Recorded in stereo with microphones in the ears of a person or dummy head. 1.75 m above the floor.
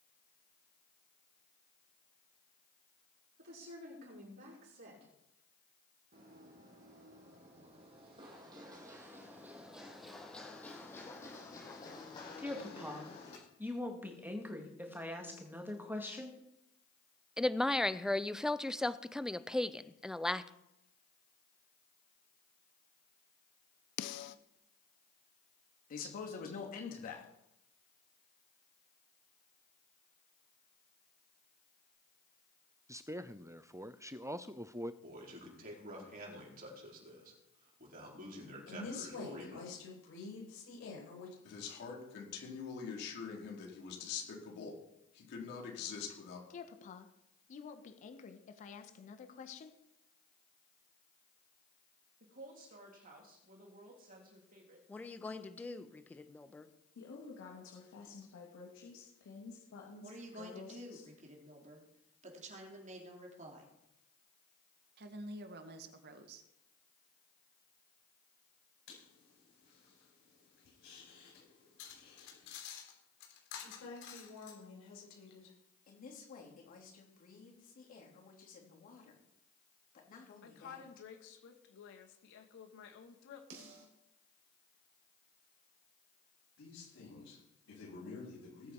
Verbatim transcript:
But the servant coming back said, "Dear Papa, you won't be angry if I ask another question?" In admiring her, you felt yourself becoming a pagan and a lackey. They supposed there was no end to that. To spare him, therefore, she also avoided boys who could take rough handling such as this, without losing their temper. In this way, the oyster breathes the air which... With his heart continually assuring him that he was despicable, he could not exist without... Dear Papa, you won't be angry if I ask another question? The cold storage house where the world sends her favorite... What are you going to do? Repeated Milburn. The overgarments were fastened by brooches, pins, buttons... What are you going to do? Repeated Milburn. But the Chinaman made no reply. Heavenly aromas arose. He thanked me warmly and hesitated. In this way, the oyster breathes the air which is in the water. But not only that... I caught in Drake's swift glance the echo of my own thrill. These things, if they were merely the grievance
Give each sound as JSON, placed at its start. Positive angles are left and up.
{"t": 3.4, "sound": "a woman speaking", "side_deg": -65, "distance_m": 5.0}
{"t": 6.1, "sound": "running footsteps", "side_deg": -50, "distance_m": 5.0}
{"t": 12.4, "sound": "a woman speaking", "side_deg": -15, "distance_m": 2.0}
{"t": 17.4, "sound": "a woman speaking", "side_deg": 0, "distance_m": 0.6}
{"t": 24.0, "sound": "a snare drum", "side_deg": 60, "distance_m": 0.8}
{"t": 25.9, "sound": "a man speaking", "side_deg": 45, "distance_m": 2.5}
{"t": 32.9, "sound": "a man speaking", "side_deg": -20, "distance_m": 0.6}
{"t": 35.0, "sound": "a man speaking", "side_deg": -50, "distance_m": 5.0}
{"t": 38.7, "sound": "a woman speaking", "side_deg": 85, "distance_m": 8.5}
{"t": 41.4, "sound": "a man speaking", "side_deg": 70, "distance_m": 4.5}
{"t": 46.5, "sound": "a woman speaking", "side_deg": 50, "distance_m": 1.4}
{"t": 52.2, "sound": "a woman speaking", "side_deg": -50, "distance_m": 3.5}
{"t": 54.9, "sound": "a woman speaking", "side_deg": 10, "distance_m": 1.2}
{"t": 57.0, "sound": "a woman speaking", "side_deg": 80, "distance_m": 3.0}
{"t": 60.0, "sound": "a woman speaking", "side_deg": -40, "distance_m": 3.5}
{"t": 65.0, "sound": "a woman speaking", "side_deg": -60, "distance_m": 1.5}
{"t": 68.9, "sound": "writing", "side_deg": 65, "distance_m": 8.5}
{"t": 71.8, "sound": "cutlery clinking", "side_deg": 75, "distance_m": 3.5}
{"t": 73.5, "sound": "a woman speaking", "side_deg": 85, "distance_m": 6.0}
{"t": 75.9, "sound": "a woman speaking", "side_deg": 45, "distance_m": 3.0}
{"t": 80.4, "sound": "a woman speaking", "side_deg": 65, "distance_m": 2.0}
{"t": 83.5, "sound": "a snare drum", "side_deg": -70, "distance_m": 4.0}
{"t": 86.6, "sound": "a man speaking", "side_deg": 75, "distance_m": 10.0}